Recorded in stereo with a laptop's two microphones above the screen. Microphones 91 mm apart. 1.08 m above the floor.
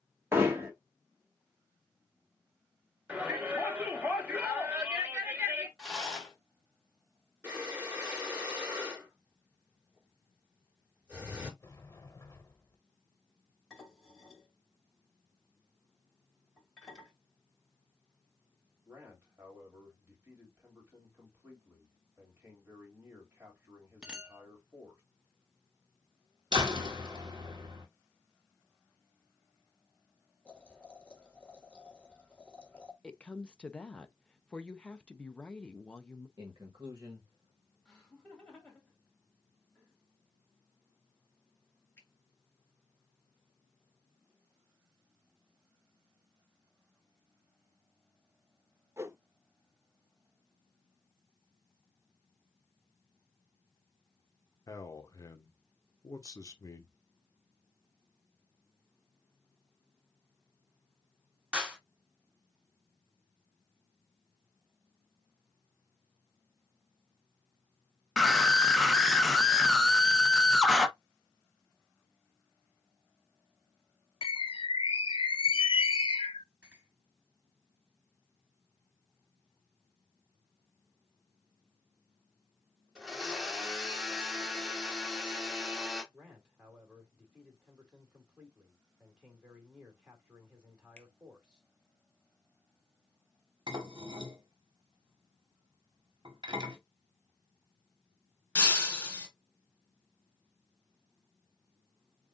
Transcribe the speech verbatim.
Grant, however, defeated Pemberton completely and came very near capturing his entire fort. It comes to that, for you have to be writing while you... In conclusion... How and what's this mean? defeated Pemberton completely and came very near capturing his entire force.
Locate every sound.
0.3 s hammering: 30° right (ahead or behind), 1.1 m
3.1 s a shout: 15° right (ahead or behind), 3.5 m
5.8 s a rattle: 5° right (ahead or behind), 1.8 m
7.4 s breathing: 15° right (ahead or behind), 3.5 m
11.6 s a sliding door: 30° left (ahead or behind), 1.4 m
13.7 s dishes clattering: 5° left (ahead or behind), 3 m
18.9 s a man speaking: 25° right (ahead or behind), 3 m
24.0 s a clink: 10° right (ahead or behind), 1.1 m
26.5 s a door slam: 50° right (ahead or behind), 1.2 m
30.4 s boiling: 15° left (ahead or behind), 1.8 m
33.0 s a woman speaking: 10° left (ahead or behind), 0.6 m
36.4 s a man speaking: 40° right (ahead or behind), 1.5 m
37.9 s laughter: 10° left (ahead or behind), 2.5 m
42.0 s a finger snap: 25° left (ahead or behind), 2.5 m
49.0 s a whoosh: 30° right (ahead or behind), 0.6 m
54.7 s a man speaking: 40° left (ahead or behind), 0.9 m
61.5 s a clap: 15° right (ahead or behind), 2 m
68.2 s a scream: centre (ahead or behind), 1.1 m
74.2 s a bird: 75° left (ahead or behind), 0.6 m
76.6 s a clink: 15° right (ahead or behind), 4 m
83.0 s a blender: 5° right (ahead or behind), 1.3 m
86.1 s a man speaking: 10° right (ahead or behind), 2.5 m
91.0 s a finger snap: 15° left (ahead or behind), 0.6 m
93.7 s dishes clattering: 60° right (ahead or behind), 1.4 m
98.5 s breaking glass: 20° left (ahead or behind), 1.7 m